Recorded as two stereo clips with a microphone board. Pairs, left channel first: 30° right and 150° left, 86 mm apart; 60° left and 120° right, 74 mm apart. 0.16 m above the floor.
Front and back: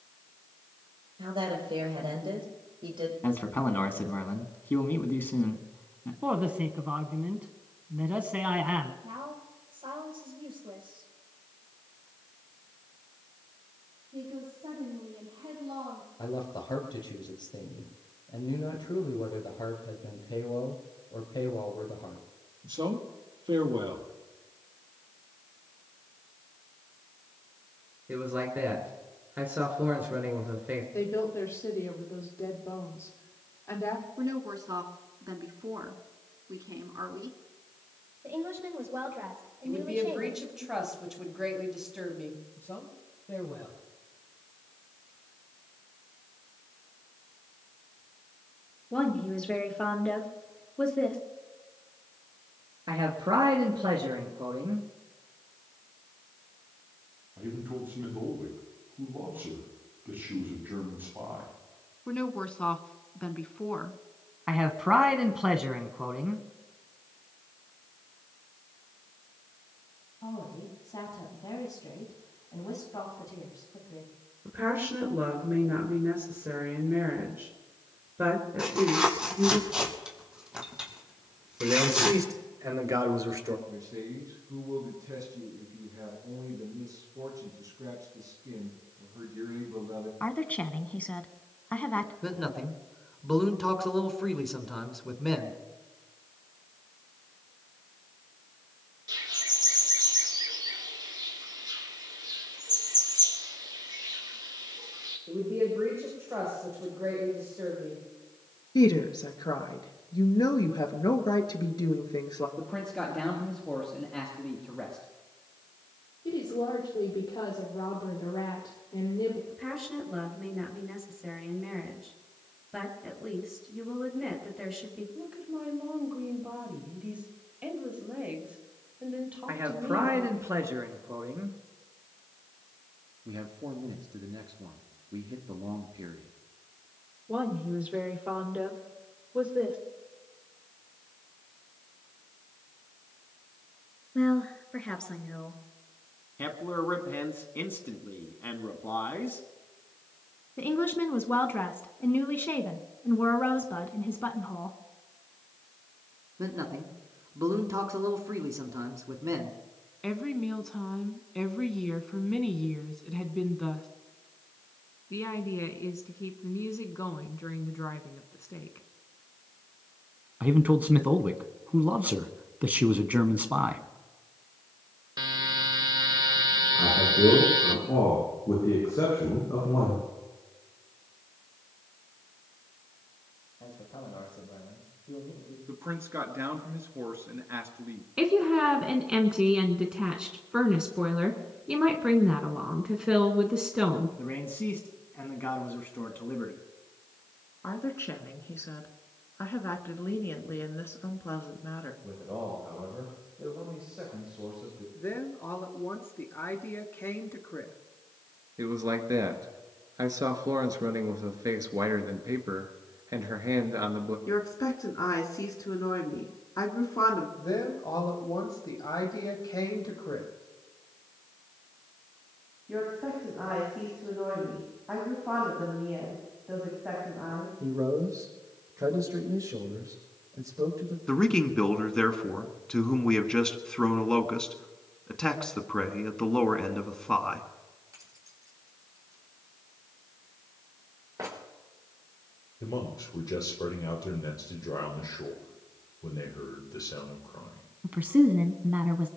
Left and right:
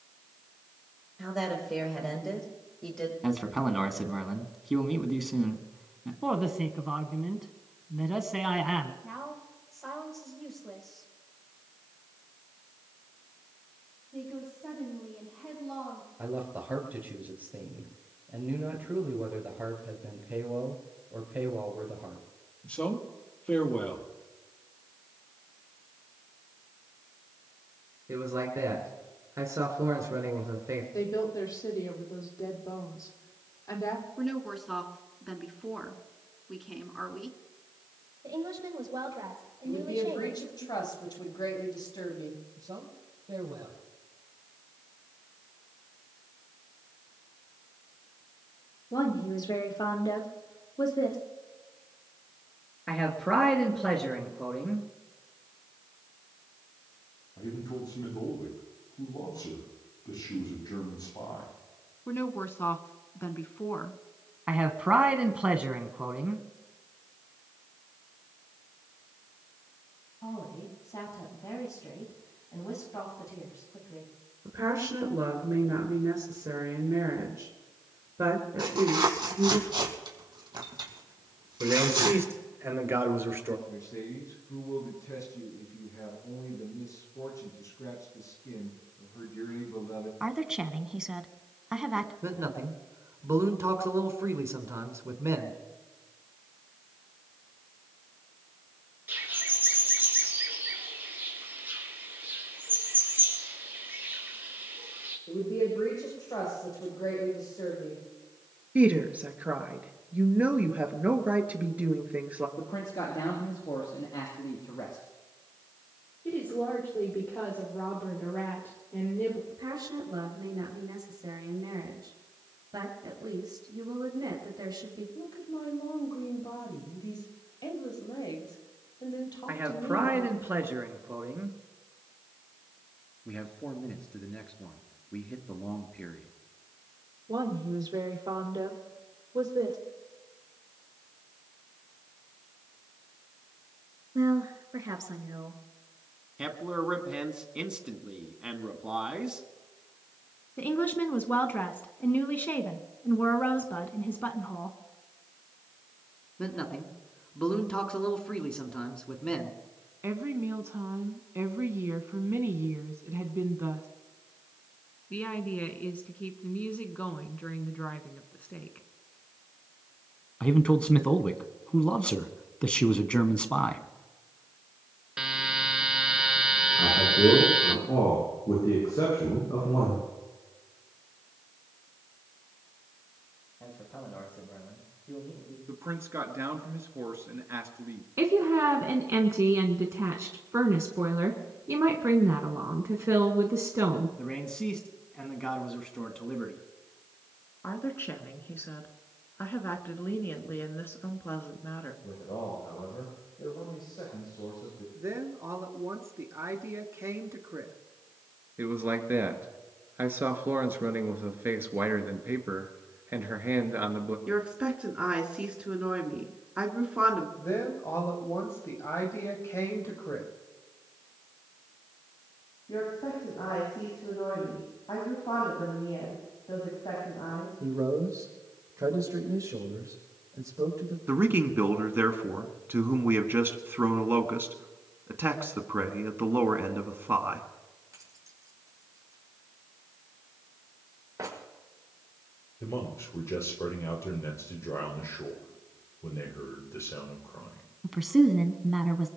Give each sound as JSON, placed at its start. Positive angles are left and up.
{"t": 1.2, "sound": "a woman speaking", "azimuth_deg": 155, "distance_m": 7.0}
{"t": 3.2, "sound": "a man speaking", "azimuth_deg": -35, "distance_m": 1.6}
{"t": 6.2, "sound": "a woman speaking", "azimuth_deg": 170, "distance_m": 1.0}
{"t": 9.0, "sound": "a woman speaking", "azimuth_deg": 145, "distance_m": 7.5}
{"t": 14.1, "sound": "a woman speaking", "azimuth_deg": 140, "distance_m": 6.5}
{"t": 16.2, "sound": "a man speaking", "azimuth_deg": -55, "distance_m": 4.5}
{"t": 22.6, "sound": "a man speaking", "azimuth_deg": 130, "distance_m": 3.0}
{"t": 28.1, "sound": "a man speaking", "azimuth_deg": -150, "distance_m": 2.5}
{"t": 30.9, "sound": "a woman speaking", "azimuth_deg": 25, "distance_m": 4.5}
{"t": 34.2, "sound": "a woman speaking", "azimuth_deg": 150, "distance_m": 2.0}
{"t": 38.2, "sound": "a woman speaking", "azimuth_deg": -150, "distance_m": 6.0}
{"t": 39.6, "sound": "a woman speaking", "azimuth_deg": 65, "distance_m": 4.5}
{"t": 42.6, "sound": "a man speaking", "azimuth_deg": -100, "distance_m": 4.5}
{"t": 48.9, "sound": "a woman speaking", "azimuth_deg": 45, "distance_m": 3.0}
{"t": 52.9, "sound": "a man speaking", "azimuth_deg": 145, "distance_m": 2.5}
{"t": 57.4, "sound": "a man speaking", "azimuth_deg": 85, "distance_m": 10.0}
{"t": 62.1, "sound": "a woman speaking", "azimuth_deg": 35, "distance_m": 1.2}
{"t": 64.5, "sound": "a man speaking", "azimuth_deg": -145, "distance_m": 1.1}
{"t": 70.2, "sound": "a woman speaking", "azimuth_deg": 15, "distance_m": 8.0}
{"t": 74.5, "sound": "a woman speaking", "azimuth_deg": -155, "distance_m": 3.0}
{"t": 78.6, "sound": "tearing paper", "azimuth_deg": -130, "distance_m": 3.0}
{"t": 81.6, "sound": "a man speaking", "azimuth_deg": -170, "distance_m": 3.0}
{"t": 83.7, "sound": "a man speaking", "azimuth_deg": 100, "distance_m": 8.0}
{"t": 90.2, "sound": "a woman speaking", "azimuth_deg": -60, "distance_m": 1.1}
{"t": 92.2, "sound": "a man speaking", "azimuth_deg": -115, "distance_m": 2.0}
{"t": 99.1, "sound": "a bird", "azimuth_deg": 180, "distance_m": 4.0}
{"t": 105.3, "sound": "a woman speaking", "azimuth_deg": 90, "distance_m": 6.5}
{"t": 108.8, "sound": "a woman speaking", "azimuth_deg": -55, "distance_m": 2.0}
{"t": 112.6, "sound": "a man speaking", "azimuth_deg": 50, "distance_m": 3.0}
{"t": 116.2, "sound": "a woman speaking", "azimuth_deg": 0, "distance_m": 5.0}
{"t": 119.5, "sound": "a woman speaking", "azimuth_deg": -125, "distance_m": 4.0}
{"t": 125.2, "sound": "a woman speaking", "azimuth_deg": 75, "distance_m": 5.0}
{"t": 129.5, "sound": "a man speaking", "azimuth_deg": -170, "distance_m": 2.0}
{"t": 133.2, "sound": "a man speaking", "azimuth_deg": 135, "distance_m": 2.5}
{"t": 137.3, "sound": "a woman speaking", "azimuth_deg": -140, "distance_m": 4.0}
{"t": 144.2, "sound": "a woman speaking", "azimuth_deg": -105, "distance_m": 2.0}
{"t": 146.4, "sound": "a man speaking", "azimuth_deg": -55, "distance_m": 1.6}
{"t": 150.6, "sound": "a woman speaking", "azimuth_deg": 15, "distance_m": 1.4}
{"t": 156.4, "sound": "a man speaking", "azimuth_deg": 130, "distance_m": 2.0}
{"t": 160.0, "sound": "a woman speaking", "azimuth_deg": -110, "distance_m": 1.3}
{"t": 165.1, "sound": "a woman speaking", "azimuth_deg": 0, "distance_m": 1.4}
{"t": 170.4, "sound": "a man speaking", "azimuth_deg": 110, "distance_m": 1.0}
{"t": 175.2, "sound": "a buzzer", "azimuth_deg": 160, "distance_m": 1.4}
{"t": 176.8, "sound": "a man speaking", "azimuth_deg": 25, "distance_m": 9.0}
{"t": 183.6, "sound": "a man speaking", "azimuth_deg": -5, "distance_m": 7.0}
{"t": 185.7, "sound": "a man speaking", "azimuth_deg": -160, "distance_m": 2.0}
{"t": 188.2, "sound": "a woman speaking", "azimuth_deg": -135, "distance_m": 1.4}
{"t": 194.2, "sound": "a man speaking", "azimuth_deg": -5, "distance_m": 1.5}
{"t": 197.6, "sound": "a woman speaking", "azimuth_deg": 15, "distance_m": 1.9}
{"t": 202.0, "sound": "a man speaking", "azimuth_deg": 70, "distance_m": 7.0}
{"t": 204.9, "sound": "a woman speaking", "azimuth_deg": -85, "distance_m": 2.5}
{"t": 208.6, "sound": "a man speaking", "azimuth_deg": -175, "distance_m": 2.0}
{"t": 214.3, "sound": "a woman speaking", "azimuth_deg": -50, "distance_m": 2.0}
{"t": 217.4, "sound": "a woman speaking", "azimuth_deg": 10, "distance_m": 6.0}
{"t": 222.7, "sound": "a woman speaking", "azimuth_deg": 70, "distance_m": 9.0}
{"t": 227.6, "sound": "a man speaking", "azimuth_deg": -160, "distance_m": 5.0}
{"t": 231.1, "sound": "a man speaking", "azimuth_deg": -105, "distance_m": 1.6}
{"t": 237.9, "sound": "keys jangling", "azimuth_deg": -160, "distance_m": 5.0}
{"t": 242.6, "sound": "a man speaking", "azimuth_deg": 10, "distance_m": 4.5}
{"t": 247.8, "sound": "a woman speaking", "azimuth_deg": 155, "distance_m": 1.0}